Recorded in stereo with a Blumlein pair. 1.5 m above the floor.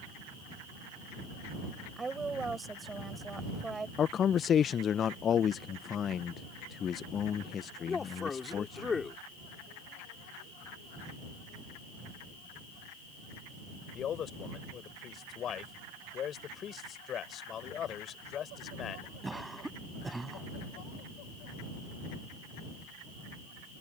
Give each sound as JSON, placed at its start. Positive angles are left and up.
{"t": 2.0, "sound": "a woman speaking", "azimuth_deg": -15}
{"t": 4.0, "sound": "a man speaking", "azimuth_deg": 25}
{"t": 7.9, "sound": "a man speaking", "azimuth_deg": 15}
{"t": 13.9, "sound": "a man speaking", "azimuth_deg": 25}
{"t": 19.2, "sound": "a cough", "azimuth_deg": -5}